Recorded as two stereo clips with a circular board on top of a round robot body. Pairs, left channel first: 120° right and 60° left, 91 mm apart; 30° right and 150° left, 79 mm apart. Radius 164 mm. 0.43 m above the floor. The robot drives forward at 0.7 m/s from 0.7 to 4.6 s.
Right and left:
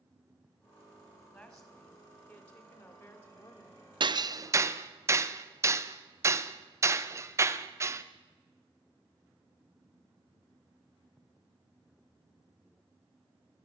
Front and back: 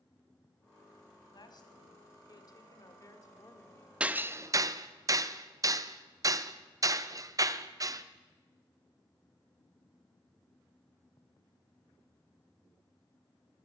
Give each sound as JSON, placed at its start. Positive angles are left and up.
{"t": 1.3, "sound": "a woman speaking", "azimuth_deg": -35, "distance_m": 3.0}
{"t": 4.0, "sound": "hammering", "azimuth_deg": 75, "distance_m": 0.8}